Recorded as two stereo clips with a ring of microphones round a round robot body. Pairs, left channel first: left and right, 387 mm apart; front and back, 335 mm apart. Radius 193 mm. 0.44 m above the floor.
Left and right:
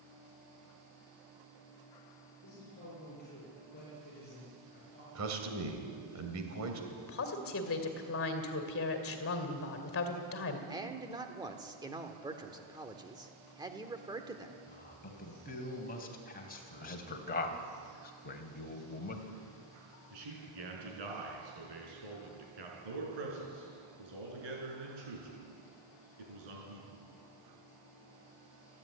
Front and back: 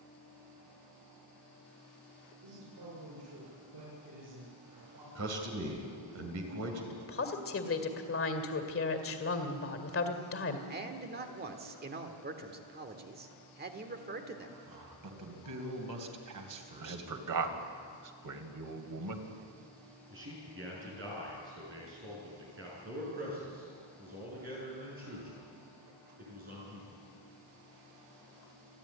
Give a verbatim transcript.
Trust me and be quite. Positively declined to appear at Schlungbad without a dime. And not once, in all Bertram's apologies, had he referred to them. But the bill must pass first. I had forgotten, exclaimed the old woman. The sheep began to die, so they told to count lower presents was altogether an intrusion. It was unheeded.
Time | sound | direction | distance
2.4 | a man speaking | 155° left | 7.5 m
5.2 | a man speaking | 135° right | 3 m
6.9 | a woman speaking | 40° left | 2.5 m
10.7 | a man speaking | 160° right | 1.4 m
14.7 | a man speaking | 160° left | 3 m
16.8 | a man speaking | 155° left | 2 m
20.1 | a man speaking | 120° right | 5.5 m
22.8 | a man speaking | 110° right | 7 m